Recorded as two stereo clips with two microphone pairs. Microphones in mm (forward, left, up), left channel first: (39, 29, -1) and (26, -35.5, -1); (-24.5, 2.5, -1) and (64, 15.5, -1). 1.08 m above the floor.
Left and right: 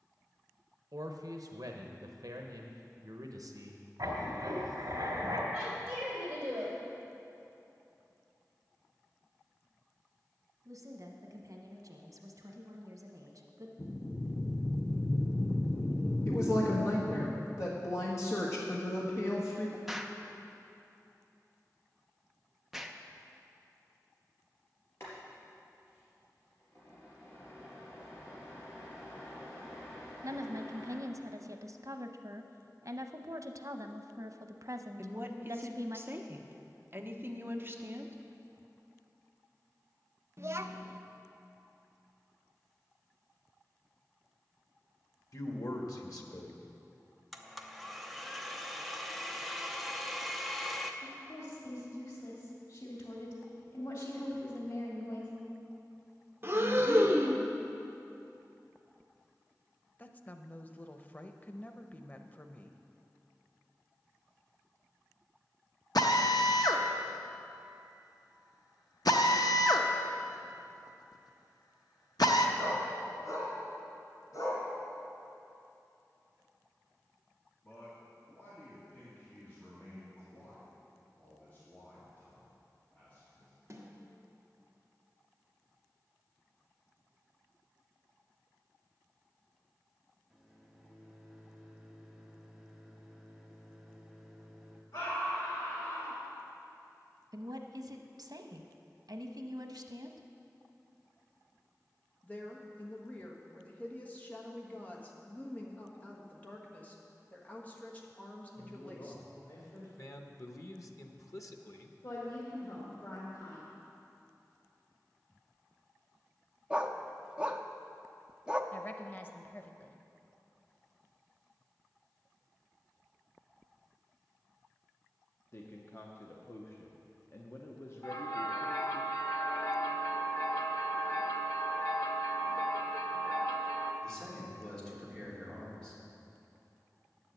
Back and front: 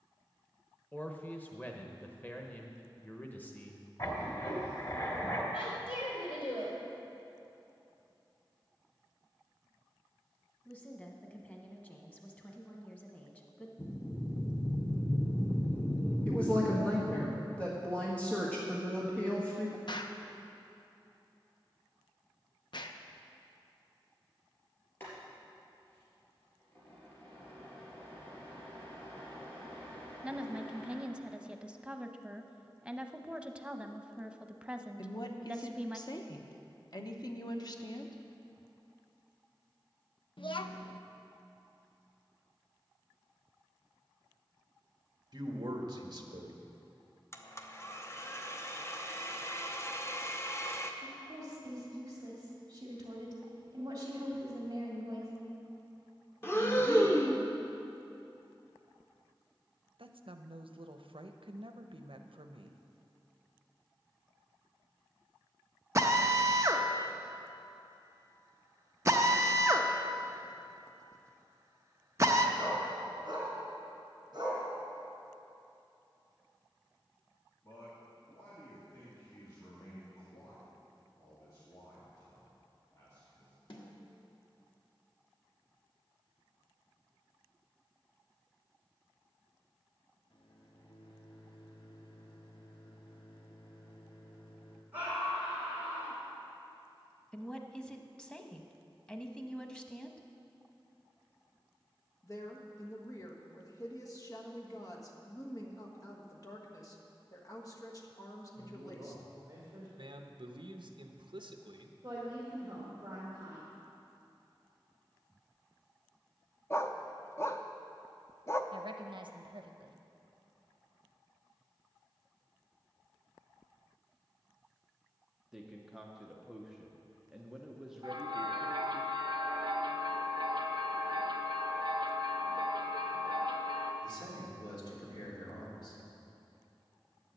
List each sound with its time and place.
0.9 s a man speaking: 100° right, 0.8 m
4.0 s writing: 125° right, 2 m
5.5 s a woman speaking: 175° left, 3.5 m
10.7 s a woman speaking: 100° right, 1.2 m
13.8 s breathing: 120° left, 0.7 m
16.2 s a woman speaking: 110° left, 1.4 m
19.9 s an explosion: 170° left, 0.6 m
25.0 s boiling: 125° left, 3.5 m
30.2 s a woman speaking: 65° right, 0.7 m
35.0 s a woman speaking: 145° right, 0.8 m
40.4 s a child speaking: 150° right, 0.6 m
45.3 s a man speaking: 50° left, 1.3 m
47.3 s a blender: 165° left, 0.7 m
51.0 s a woman speaking: 55° left, 3 m
56.4 s breathing: 125° right, 0.9 m
60.0 s a woman speaking: 10° left, 0.7 m
66.0 s a drill: 65° left, 0.7 m
72.6 s a dog barking: 50° left, 4.5 m
77.6 s a man speaking: 135° left, 2 m
83.7 s a snare drum: 150° right, 1.4 m
90.3 s a microwave: 170° left, 1.3 m
94.9 s a scream: 80° left, 4.5 m
97.3 s a woman speaking: 90° right, 0.8 m
102.2 s a woman speaking: 140° left, 1.5 m
108.5 s a man speaking: 70° left, 3 m
110.0 s a man speaking: 40° left, 0.8 m
112.0 s a woman speaking: 65° left, 2 m
116.7 s a dog barking: 160° right, 0.5 m
118.7 s a woman speaking: 20° left, 0.8 m
125.5 s a man speaking: 90° left, 0.8 m
128.0 s a bell: 45° left, 0.9 m
134.0 s a man speaking: 155° left, 3 m